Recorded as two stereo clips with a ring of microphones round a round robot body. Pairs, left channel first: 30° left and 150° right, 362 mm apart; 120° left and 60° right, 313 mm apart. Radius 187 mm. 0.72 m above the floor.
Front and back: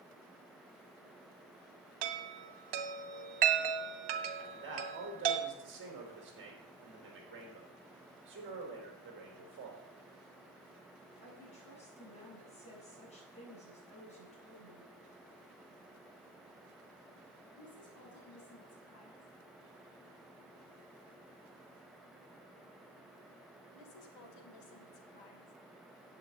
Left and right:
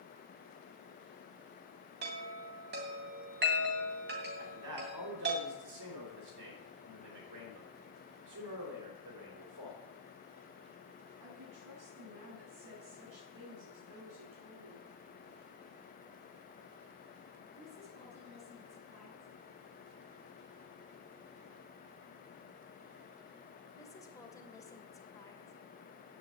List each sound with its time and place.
2.0 s a chime: 125° right, 1.2 m
4.4 s a man speaking: 95° right, 4 m
11.2 s a woman speaking: 45° right, 7 m
17.6 s a woman speaking: 20° right, 7.5 m
23.7 s a woman speaking: 40° left, 2.5 m